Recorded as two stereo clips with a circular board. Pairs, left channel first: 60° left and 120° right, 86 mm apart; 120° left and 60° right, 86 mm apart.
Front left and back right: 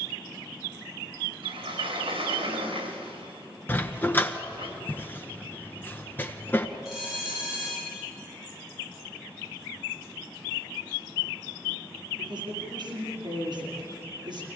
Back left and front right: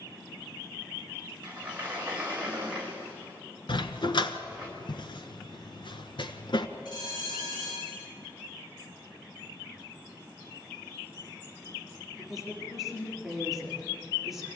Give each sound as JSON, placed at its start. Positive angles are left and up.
{"t": 1.4, "sound": "a sliding door", "azimuth_deg": -135, "distance_m": 5.5}
{"t": 3.7, "sound": "a dog barking", "azimuth_deg": 125, "distance_m": 1.1}
{"t": 6.8, "sound": "a bell", "azimuth_deg": 155, "distance_m": 9.0}
{"t": 12.2, "sound": "a woman speaking", "azimuth_deg": -150, "distance_m": 5.0}